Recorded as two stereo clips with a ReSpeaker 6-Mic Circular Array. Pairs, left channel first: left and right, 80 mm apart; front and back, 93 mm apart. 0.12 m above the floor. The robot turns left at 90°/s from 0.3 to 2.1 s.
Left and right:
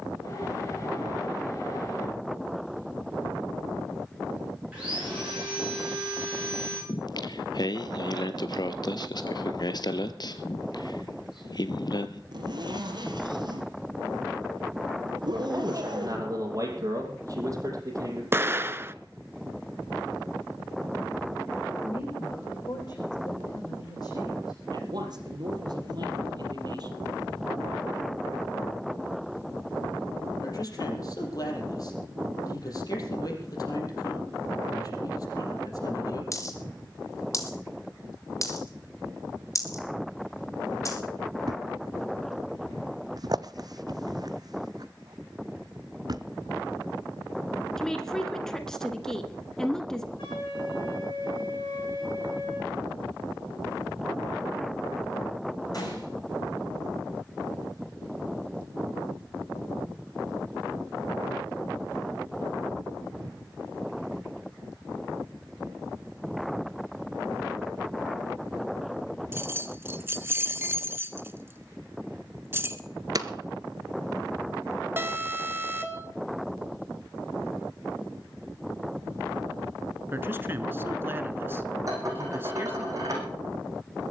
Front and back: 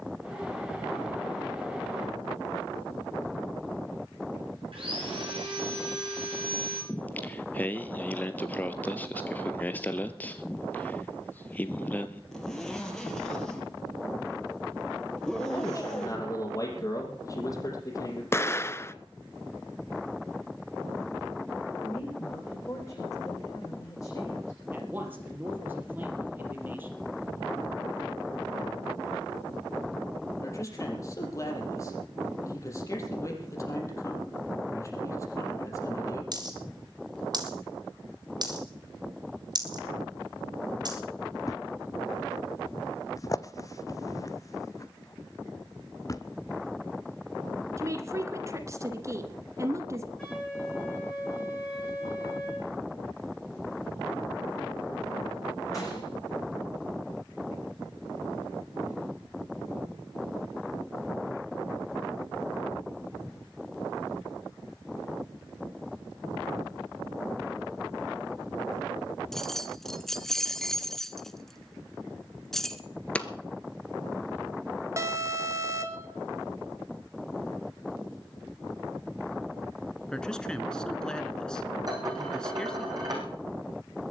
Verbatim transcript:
Hej, jag gillar inte att prata så jag ska sjunga istället. Himlen. Not a little white girl, she whispered to the kangaroo. Meanwhile, the court chairs of the parliament had changed. At once, the north was aflame with indignation. Lord Tristram is so glad of this that he could scarcely wait for the time to come when he should meet his comrades under the oak. He made frequent trips to the gate and looked as Lord Tristram was so glad of this that he could scarcely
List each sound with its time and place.
4.7 s sawing: 160° right, 10 m
6.9 s singing: 70° left, 0.9 m
12.3 s a zipper: 85° right, 2.5 m
15.5 s a man speaking: 45° right, 3 m
18.3 s an explosion: 45° right, 0.6 m
21.8 s a woman speaking: 55° left, 7.5 m
24.7 s a man speaking: 115° right, 4 m
30.4 s a man speaking: 55° left, 4.5 m
36.3 s a dropped coin: 140° left, 3.5 m
41.5 s a thud: 55° right, 0.5 m
47.8 s a woman speaking: 165° left, 1.3 m
50.2 s a flute: 80° left, 4.5 m
55.7 s a gunshot: 55° left, 6.5 m
69.3 s keys jangling: 80° right, 0.9 m
73.2 s hammering: 75° right, 1.1 m
75.0 s an alarm: 140° right, 1.2 m
80.1 s a man speaking: 70° right, 1.1 m
81.9 s dishes clattering: 135° right, 4.5 m